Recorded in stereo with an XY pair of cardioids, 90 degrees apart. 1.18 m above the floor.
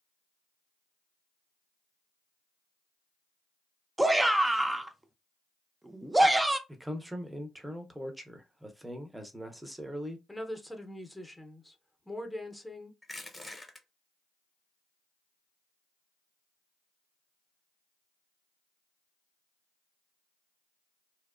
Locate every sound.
4.0 s a shout: 15° right, 0.5 m
6.7 s a man speaking: 10° right, 0.7 m
10.3 s a woman speaking: 5° left, 0.7 m
13.0 s crushing: 10° left, 0.8 m